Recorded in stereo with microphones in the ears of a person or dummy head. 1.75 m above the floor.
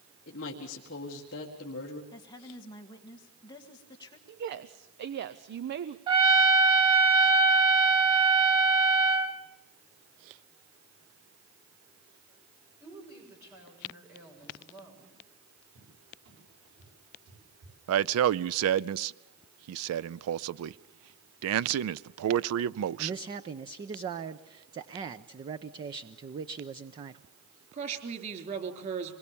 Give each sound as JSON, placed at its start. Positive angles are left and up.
{"t": 0.3, "sound": "a woman speaking", "side_deg": 50, "distance_m": 1.9}
{"t": 2.1, "sound": "a woman speaking", "side_deg": 20, "distance_m": 1.9}
{"t": 4.3, "sound": "a woman speaking", "side_deg": -50, "distance_m": 0.6}
{"t": 6.1, "sound": "a trumpet", "side_deg": -25, "distance_m": 1.5}
{"t": 12.8, "sound": "a woman speaking", "side_deg": -10, "distance_m": 7.5}
{"t": 15.8, "sound": "a cupboard door", "side_deg": -70, "distance_m": 8.0}
{"t": 17.9, "sound": "a man speaking", "side_deg": -80, "distance_m": 0.6}
{"t": 23.0, "sound": "a man speaking", "side_deg": -25, "distance_m": 0.6}
{"t": 27.7, "sound": "a woman speaking", "side_deg": -40, "distance_m": 3.5}